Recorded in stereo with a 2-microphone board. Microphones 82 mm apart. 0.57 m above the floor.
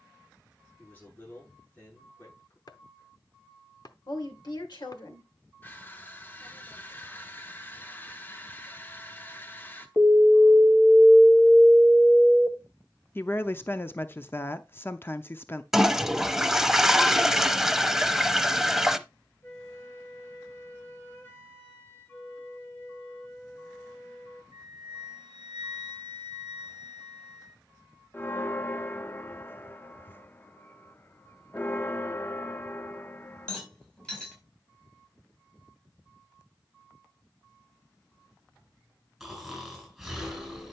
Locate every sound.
0.8 s a man speaking: 25° left (ahead or behind), 7.5 m
2.7 s chopping: 55° left (ahead or behind), 0.8 m
4.1 s a woman speaking: 65° left (ahead or behind), 2.5 m
5.6 s crushing: 25° left (ahead or behind), 1.1 m
10.0 s an alarm: 30° left (ahead or behind), 2 m
13.2 s a woman speaking: 30° left (ahead or behind), 0.7 m
15.7 s a toilet flushing: 5° right (ahead or behind), 0.7 m
19.4 s a flute: 25° left (ahead or behind), 8 m
24.5 s a flute: 80° right, 0.7 m
28.1 s a bell: 25° left (ahead or behind), 0.5 m
33.5 s a rattle: 10° left (ahead or behind), 4.5 m
39.2 s snoring: centre (ahead or behind), 5 m